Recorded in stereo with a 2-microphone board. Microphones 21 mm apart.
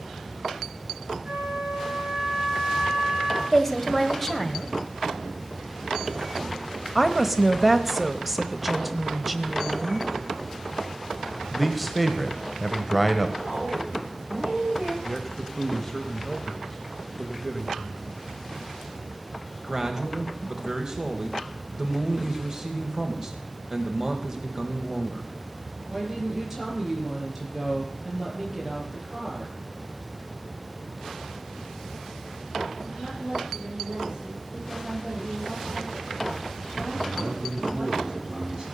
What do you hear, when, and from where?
1.2 s a flute: 45° right (ahead or behind), 4.5 m
3.5 s a woman speaking: 15° left (ahead or behind), 1.5 m
7.0 s a woman speaking: 5° right (ahead or behind), 0.9 m
11.5 s a man speaking: centre (ahead or behind), 1.2 m
13.4 s a woman speaking: 45° right (ahead or behind), 9 m
15.0 s a man speaking: 20° left (ahead or behind), 1.1 m
19.6 s a man speaking: 25° right (ahead or behind), 1.4 m
25.9 s a woman speaking: 10° right (ahead or behind), 5.5 m
32.8 s a woman speaking: 45° right (ahead or behind), 8.5 m
36.9 s a man speaking: 45° right (ahead or behind), 10 m